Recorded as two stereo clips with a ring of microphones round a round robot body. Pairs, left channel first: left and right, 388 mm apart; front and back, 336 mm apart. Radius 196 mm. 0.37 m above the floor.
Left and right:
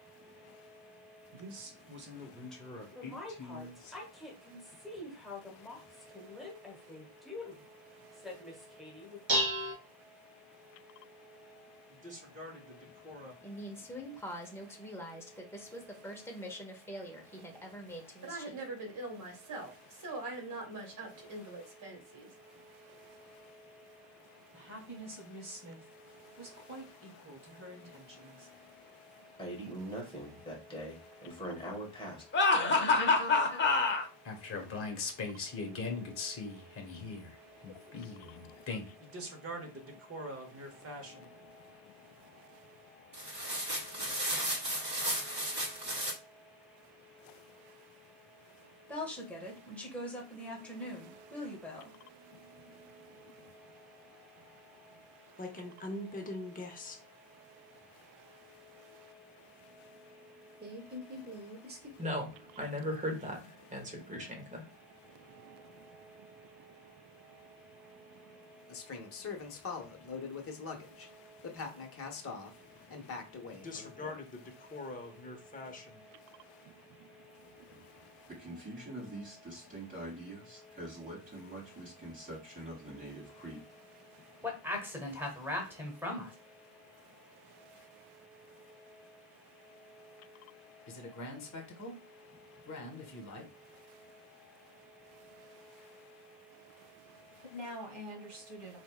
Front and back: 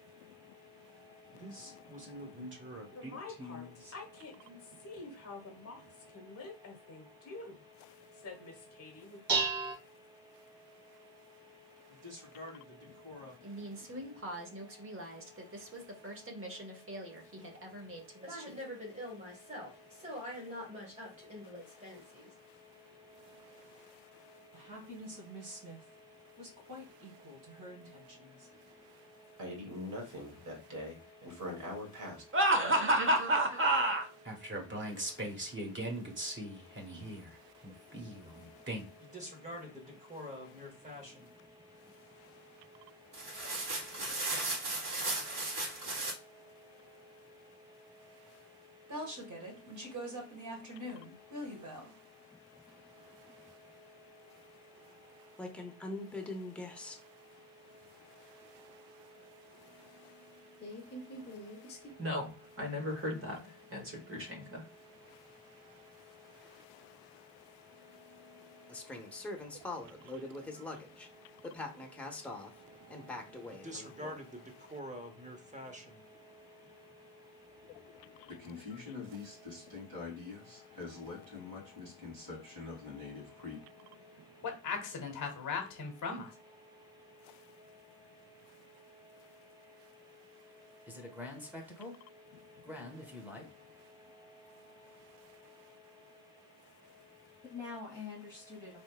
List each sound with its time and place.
1.3 s a man speaking: 95° right, 1.3 m; by 4.0 s 125° left, 1.8 m
3.0 s a woman speaking: straight ahead, 1.3 m
9.3 s dishes clattering: 150° right, 1.4 m
11.9 s a man speaking: 160° right, 3 m
13.4 s a woman speaking: 170° left, 1.0 m
18.2 s a woman speaking: 110° right, 1.7 m
24.5 s a woman speaking: 145° right, 2 m
29.4 s a man speaking: 165° left, 1.7 m
32.3 s laughter: 140° left, 1.0 m
34.2 s a man speaking: 135° left, 1.4 m
39.0 s a man speaking: 120° right, 1.1 m
43.1 s tearing paper: 155° right, 3 m
48.9 s a woman speaking: 175° left, 1.8 m
55.4 s a woman speaking: 80° left, 0.8 m
60.6 s a woman speaking: 40° right, 1.0 m
62.0 s a woman speaking: 150° right, 1.3 m
68.7 s a man speaking: 85° left, 0.9 m
73.5 s a man speaking: 135° left, 0.9 m
78.3 s a man speaking: 160° right, 3 m
84.4 s a man speaking: 5° right, 1.2 m
90.9 s a man speaking: 95° left, 1.5 m
97.4 s a woman speaking: 100° right, 2.0 m